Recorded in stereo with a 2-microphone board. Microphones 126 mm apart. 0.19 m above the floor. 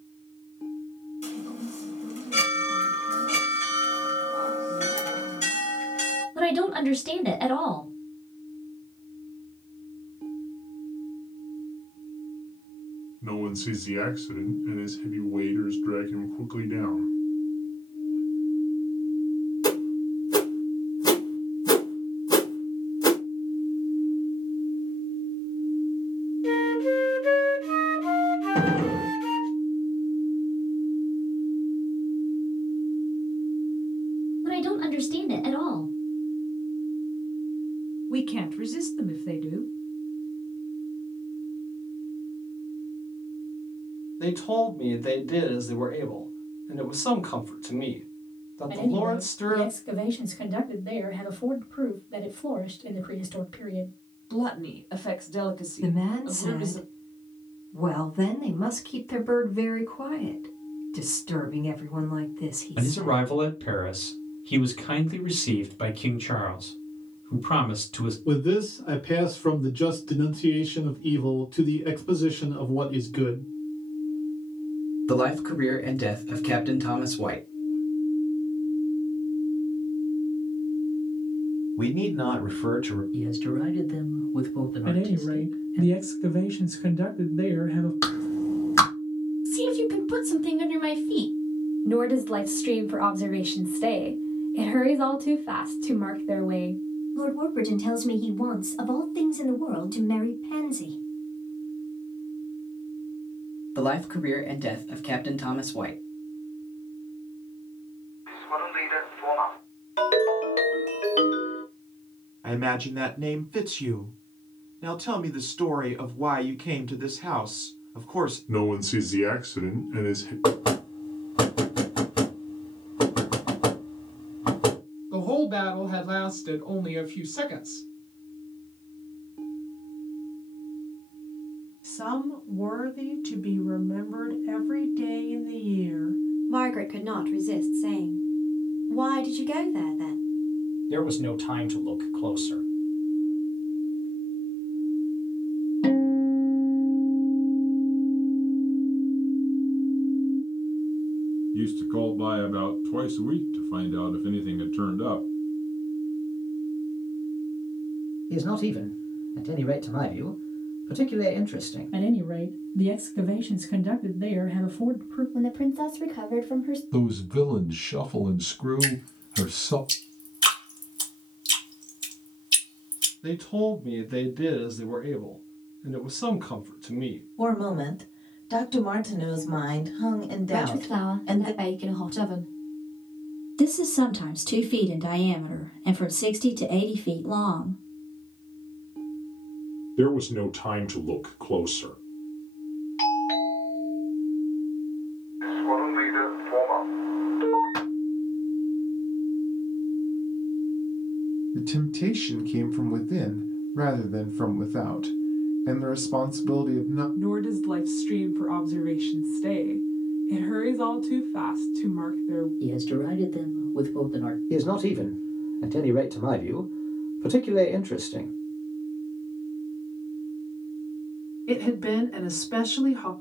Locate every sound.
1.2 s a chime: 70° left (ahead or behind), 1.3 m
6.3 s a woman speaking: 5° right (ahead or behind), 1.0 m
13.2 s a man speaking: 30° left (ahead or behind), 2.0 m
19.6 s a whoosh: 30° left (ahead or behind), 0.6 m
26.4 s a flute: centre (ahead or behind), 0.9 m
28.6 s a gunshot: 50° left (ahead or behind), 0.8 m
34.4 s a woman speaking: 15° left (ahead or behind), 1.8 m
38.1 s a woman speaking: centre (ahead or behind), 1.2 m
44.2 s a man speaking: 20° left (ahead or behind), 1.0 m
48.7 s a woman speaking: 35° left (ahead or behind), 1.6 m
54.3 s a woman speaking: 35° left (ahead or behind), 1.2 m
55.8 s a woman speaking: 20° left (ahead or behind), 1.3 m
62.8 s a man speaking: 50° left (ahead or behind), 1.4 m
68.2 s a man speaking: 40° left (ahead or behind), 1.7 m
75.1 s a man speaking: 15° left (ahead or behind), 1.5 m
81.8 s a man speaking: 15° left (ahead or behind), 1.1 m
83.1 s a man speaking: 5° left (ahead or behind), 1.9 m
84.8 s a woman speaking: 25° left (ahead or behind), 1.6 m
88.0 s a clap: 20° left (ahead or behind), 1.0 m
89.5 s a woman speaking: 5° right (ahead or behind), 1.6 m
91.8 s a woman speaking: 15° right (ahead or behind), 1.3 m
97.2 s a woman speaking: 35° left (ahead or behind), 1.4 m
103.8 s a man speaking: 15° left (ahead or behind), 1.1 m
108.3 s a man speaking: 15° left (ahead or behind), 2.0 m
110.0 s a ringtone: 70° left (ahead or behind), 1.0 m
112.4 s a man speaking: 15° right (ahead or behind), 1.6 m
118.5 s a man speaking: 25° left (ahead or behind), 1.5 m
120.4 s knocking: 40° left (ahead or behind), 1.7 m
125.1 s a woman speaking: 35° left (ahead or behind), 1.9 m
131.8 s a woman speaking: 15° left (ahead or behind), 1.1 m
136.5 s a woman speaking: 10° right (ahead or behind), 1.0 m
140.9 s a man speaking: 40° left (ahead or behind), 1.7 m
145.8 s a guitar: 40° left (ahead or behind), 2.0 m
151.5 s a man speaking: 10° right (ahead or behind), 1.4 m
158.3 s a man speaking: 20° left (ahead or behind), 2 m
161.9 s a woman speaking: 15° right (ahead or behind), 1.4 m
165.3 s a woman speaking: 35° left (ahead or behind), 1.3 m
166.9 s a man speaking: 5° right (ahead or behind), 1.2 m
168.8 s dripping: 40° right (ahead or behind), 0.9 m
173.2 s a man speaking: 5° right (ahead or behind), 1.7 m
177.4 s a woman speaking: 35° left (ahead or behind), 1.8 m
180.5 s a woman speaking: 10° left (ahead or behind), 1.5 m
183.6 s a woman speaking: 40° left (ahead or behind), 1.4 m
190.0 s a man speaking: 30° left (ahead or behind), 1.5 m
193.0 s a doorbell: 20° left (ahead or behind), 2.5 m
195.4 s a man speaking: 30° left (ahead or behind), 2.0 m
201.5 s a man speaking: 20° right (ahead or behind), 1.7 m
207.2 s a woman speaking: 5° left (ahead or behind), 1.5 m
212.6 s a man speaking: 30° left (ahead or behind), 1.3 m
214.5 s a man speaking: 20° left (ahead or behind), 1.4 m
221.5 s a woman speaking: 20° left (ahead or behind), 1.4 m